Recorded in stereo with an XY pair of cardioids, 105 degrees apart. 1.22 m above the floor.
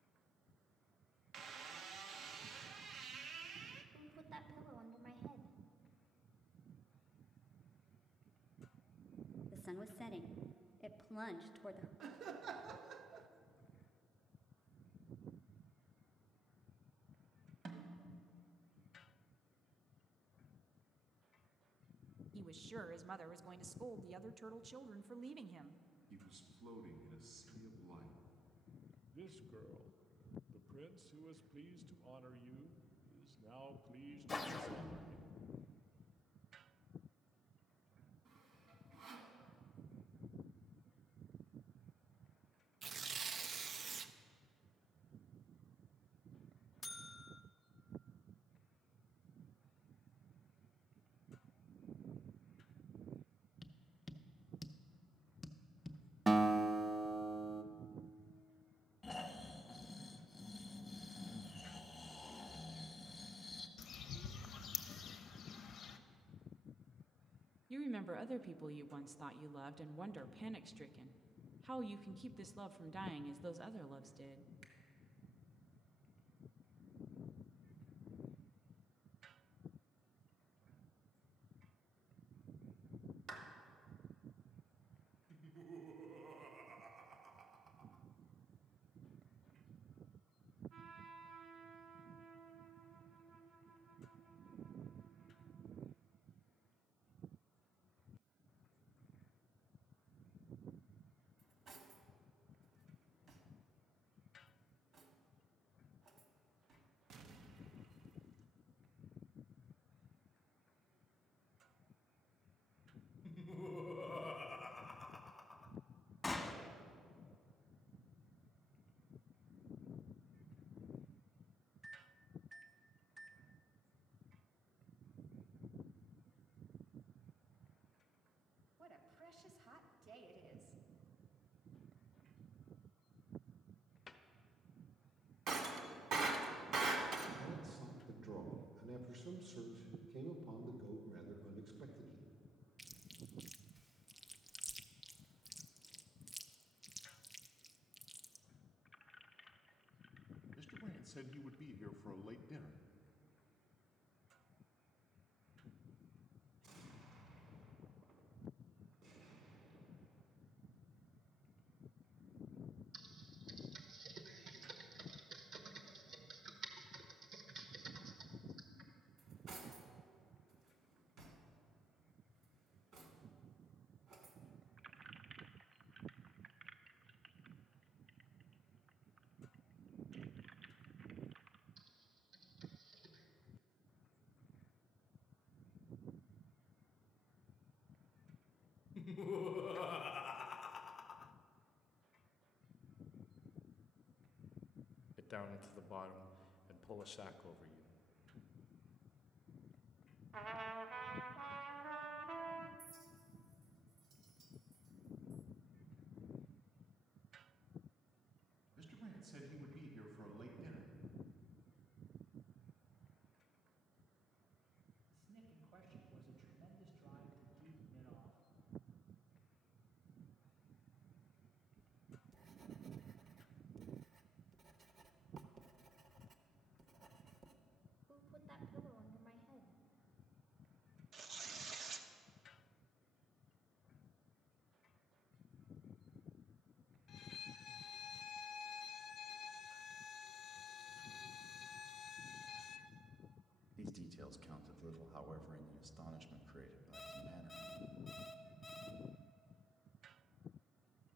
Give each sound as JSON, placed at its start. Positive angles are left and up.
{"t": 1.3, "sound": "a squeak", "azimuth_deg": -60, "distance_m": 0.7}
{"t": 3.9, "sound": "a woman speaking", "azimuth_deg": -50, "distance_m": 1.0}
{"t": 9.5, "sound": "a woman speaking", "azimuth_deg": 5, "distance_m": 0.7}
{"t": 12.0, "sound": "laughter", "azimuth_deg": -55, "distance_m": 0.5}
{"t": 17.6, "sound": "a snare drum", "azimuth_deg": -60, "distance_m": 1.4}
{"t": 22.3, "sound": "a woman speaking", "azimuth_deg": -35, "distance_m": 0.5}
{"t": 26.1, "sound": "a man speaking", "azimuth_deg": -65, "distance_m": 1.6}
{"t": 29.1, "sound": "a man speaking", "azimuth_deg": -30, "distance_m": 0.5}
{"t": 34.3, "sound": "a whoosh", "azimuth_deg": 25, "distance_m": 0.9}
{"t": 38.2, "sound": "sawing", "azimuth_deg": -60, "distance_m": 1.5}
{"t": 42.8, "sound": "tearing paper", "azimuth_deg": -45, "distance_m": 0.5}
{"t": 46.8, "sound": "a buzzer", "azimuth_deg": 25, "distance_m": 0.9}
{"t": 53.6, "sound": "tapping", "azimuth_deg": 20, "distance_m": 0.6}
{"t": 56.3, "sound": "a guitar", "azimuth_deg": -20, "distance_m": 0.5}
{"t": 59.0, "sound": "snoring", "azimuth_deg": 25, "distance_m": 1.1}
{"t": 63.8, "sound": "a bird", "azimuth_deg": 65, "distance_m": 0.6}
{"t": 67.7, "sound": "a woman speaking", "azimuth_deg": -20, "distance_m": 0.5}
{"t": 74.6, "sound": "a finger snap", "azimuth_deg": -65, "distance_m": 1.5}
{"t": 83.3, "sound": "a clap", "azimuth_deg": -60, "distance_m": 1.3}
{"t": 85.3, "sound": "laughter", "azimuth_deg": -45, "distance_m": 0.8}
{"t": 90.7, "sound": "a trumpet", "azimuth_deg": -70, "distance_m": 1.3}
{"t": 101.4, "sound": "cutlery clinking", "azimuth_deg": -55, "distance_m": 1.4}
{"t": 107.1, "sound": "an explosion", "azimuth_deg": -60, "distance_m": 0.7}
{"t": 113.2, "sound": "laughter", "azimuth_deg": 20, "distance_m": 1.0}
{"t": 116.2, "sound": "a gunshot", "azimuth_deg": 25, "distance_m": 1.2}
{"t": 121.8, "sound": "a microwave", "azimuth_deg": -20, "distance_m": 0.6}
{"t": 128.8, "sound": "a woman speaking", "azimuth_deg": -60, "distance_m": 1.3}
{"t": 134.1, "sound": "a cupboard door", "azimuth_deg": 35, "distance_m": 0.7}
{"t": 135.5, "sound": "breaking glass", "azimuth_deg": -65, "distance_m": 1.7}
{"t": 137.4, "sound": "a man speaking", "azimuth_deg": -65, "distance_m": 1.3}
{"t": 142.8, "sound": "chewing", "azimuth_deg": -10, "distance_m": 0.5}
{"t": 148.8, "sound": "keys jangling", "azimuth_deg": 15, "distance_m": 0.7}
{"t": 150.6, "sound": "a man speaking", "azimuth_deg": 20, "distance_m": 0.5}
{"t": 156.6, "sound": "an explosion", "azimuth_deg": -65, "distance_m": 1.7}
{"t": 162.9, "sound": "typing on a keyboard", "azimuth_deg": -60, "distance_m": 1.2}
{"t": 169.2, "sound": "cutlery clinking", "azimuth_deg": -70, "distance_m": 1.9}
{"t": 174.8, "sound": "keys jangling", "azimuth_deg": -35, "distance_m": 0.5}
{"t": 181.8, "sound": "typing on a keyboard", "azimuth_deg": -60, "distance_m": 1.5}
{"t": 188.9, "sound": "laughter", "azimuth_deg": 45, "distance_m": 0.5}
{"t": 195.2, "sound": "a man speaking", "azimuth_deg": 50, "distance_m": 0.6}
{"t": 200.3, "sound": "a trumpet", "azimuth_deg": -55, "distance_m": 0.9}
{"t": 202.8, "sound": "a clink", "azimuth_deg": -70, "distance_m": 1.2}
{"t": 208.8, "sound": "a man speaking", "azimuth_deg": -65, "distance_m": 1.6}
{"t": 215.1, "sound": "a man speaking", "azimuth_deg": -70, "distance_m": 1.6}
{"t": 221.8, "sound": "writing", "azimuth_deg": -45, "distance_m": 1.0}
{"t": 228.1, "sound": "a woman speaking", "azimuth_deg": -25, "distance_m": 0.9}
{"t": 231.1, "sound": "tearing paper", "azimuth_deg": -50, "distance_m": 0.7}
{"t": 237.1, "sound": "a violin", "azimuth_deg": 65, "distance_m": 0.6}
{"t": 243.8, "sound": "a man speaking", "azimuth_deg": -30, "distance_m": 1.0}
{"t": 246.9, "sound": "an alarm clock", "azimuth_deg": 20, "distance_m": 1.2}